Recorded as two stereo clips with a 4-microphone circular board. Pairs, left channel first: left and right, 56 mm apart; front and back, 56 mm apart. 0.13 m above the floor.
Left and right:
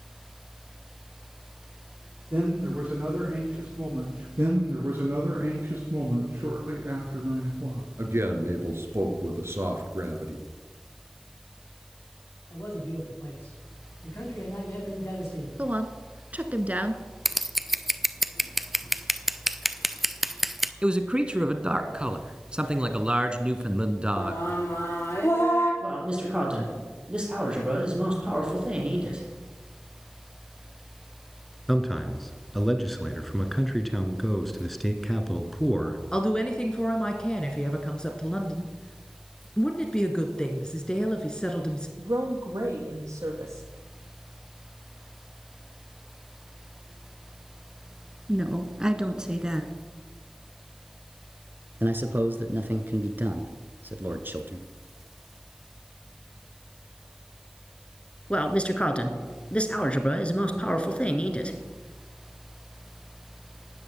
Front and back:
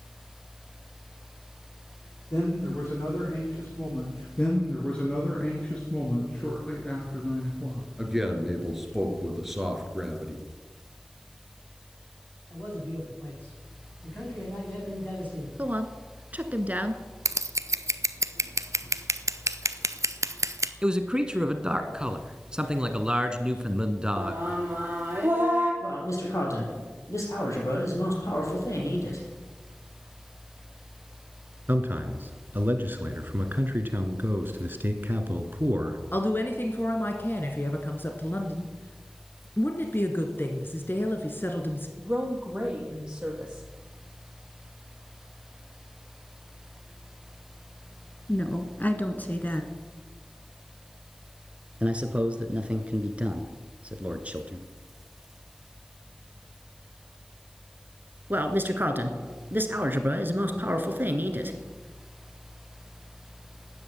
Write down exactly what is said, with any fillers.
Then there was another anxious moment. Then there was another anxious moment shortly after nine o'clock. Again, Mabel spoke with a soft gravity. It was a beautiful place. The country and I have been devastated. Go on, track him down. It was a creature of a dark color, something like a large Newfoundland dog. Um, uh, well, Mister Carlton, this algebra is the most powerful thing, ain't it? Sometimes a legislator from a country town goes to the state capital poor. I'll do anything for him I can if he ever comes up to London. Wouldn't it be a good thing, Missus Dale, if he settled himself? Grown gray in the service. No, I don't say that. Then I suppose that nothing can be done, said Lord Chiltern. Well, Mister Carlton, this algebra is the most powerful thing, ain't it?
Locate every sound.
2.3 s a man speaking: 35° right, 8 m
4.4 s a man speaking: 65° right, 2.5 m
8.0 s a man speaking: 95° right, 2.5 m
12.5 s a man speaking: 55° left, 9 m
15.6 s a woman speaking: 140° right, 1.3 m
17.2 s scissors: straight behind, 0.6 m
20.8 s a man speaking: 130° right, 1.2 m
24.2 s singing: 125° left, 3.5 m
25.8 s a man speaking: 20° right, 5 m
31.7 s a man speaking: 175° left, 1.5 m
36.1 s a woman speaking: 20° left, 1.5 m
42.0 s a woman speaking: 105° right, 4 m
48.3 s a woman speaking: 25° right, 1.3 m
51.8 s a man speaking: 125° right, 1.5 m
58.3 s a man speaking: 145° left, 1.6 m